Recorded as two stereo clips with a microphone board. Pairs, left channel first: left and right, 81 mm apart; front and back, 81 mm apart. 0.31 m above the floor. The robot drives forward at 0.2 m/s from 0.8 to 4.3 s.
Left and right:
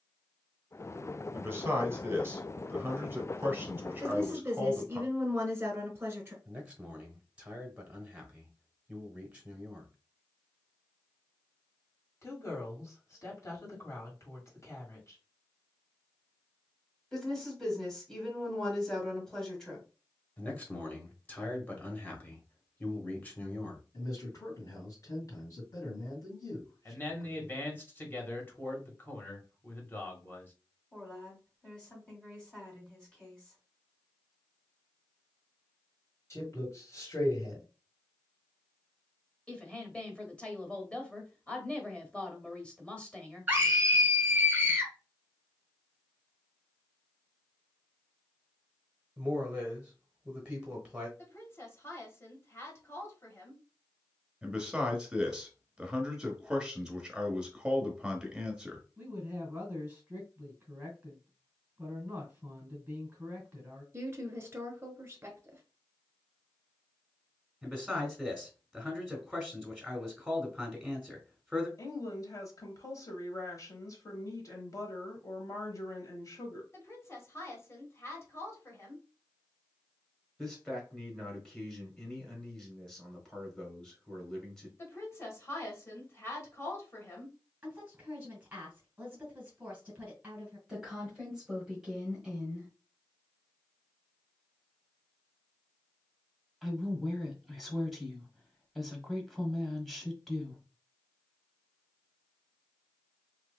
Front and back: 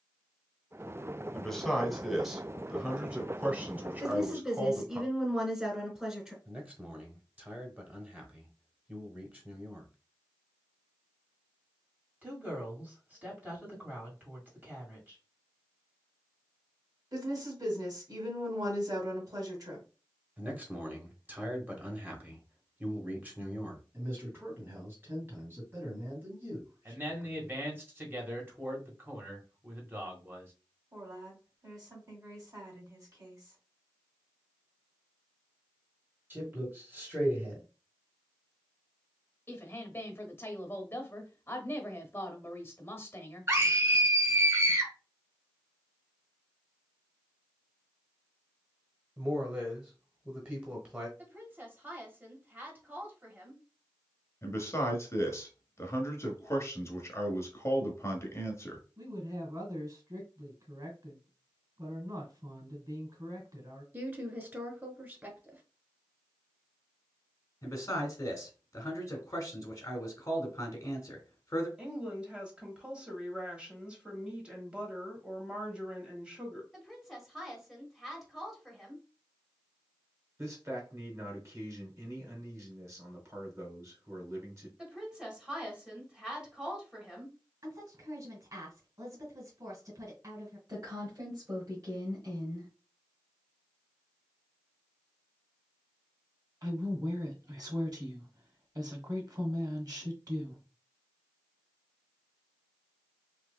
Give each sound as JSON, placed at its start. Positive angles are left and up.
{"t": 1.3, "sound": "a man speaking", "azimuth_deg": -80, "distance_m": 1.0}
{"t": 4.0, "sound": "a woman speaking", "azimuth_deg": -105, "distance_m": 1.1}
{"t": 6.5, "sound": "a man speaking", "azimuth_deg": -140, "distance_m": 0.9}
{"t": 12.2, "sound": "a woman speaking", "azimuth_deg": 125, "distance_m": 1.9}
{"t": 17.1, "sound": "a woman speaking", "azimuth_deg": 170, "distance_m": 1.9}
{"t": 20.4, "sound": "a man speaking", "azimuth_deg": 135, "distance_m": 1.1}
{"t": 23.9, "sound": "a man speaking", "azimuth_deg": 125, "distance_m": 2.0}
{"t": 26.9, "sound": "a man speaking", "azimuth_deg": 135, "distance_m": 1.4}
{"t": 30.9, "sound": "a woman speaking", "azimuth_deg": 160, "distance_m": 2.5}
{"t": 36.3, "sound": "a man speaking", "azimuth_deg": 125, "distance_m": 2.0}
{"t": 39.5, "sound": "a woman speaking", "azimuth_deg": 25, "distance_m": 1.1}
{"t": 43.5, "sound": "a scream", "azimuth_deg": -150, "distance_m": 1.6}
{"t": 49.2, "sound": "a man speaking", "azimuth_deg": -145, "distance_m": 0.9}
{"t": 51.2, "sound": "a woman speaking", "azimuth_deg": 125, "distance_m": 1.3}
{"t": 54.4, "sound": "a man speaking", "azimuth_deg": -15, "distance_m": 1.1}
{"t": 59.0, "sound": "a man speaking", "azimuth_deg": -160, "distance_m": 2.0}
{"t": 63.9, "sound": "a woman speaking", "azimuth_deg": -130, "distance_m": 1.2}
{"t": 67.6, "sound": "a man speaking", "azimuth_deg": 0, "distance_m": 1.3}
{"t": 71.8, "sound": "a woman speaking", "azimuth_deg": 110, "distance_m": 1.3}
{"t": 76.7, "sound": "a woman speaking", "azimuth_deg": 95, "distance_m": 1.3}
{"t": 80.4, "sound": "a man speaking", "azimuth_deg": 170, "distance_m": 1.5}
{"t": 84.8, "sound": "a woman speaking", "azimuth_deg": 110, "distance_m": 1.5}
{"t": 87.6, "sound": "a woman speaking", "azimuth_deg": -155, "distance_m": 2.5}
{"t": 90.7, "sound": "a woman speaking", "azimuth_deg": -175, "distance_m": 1.5}
{"t": 96.6, "sound": "a woman speaking", "azimuth_deg": 180, "distance_m": 1.4}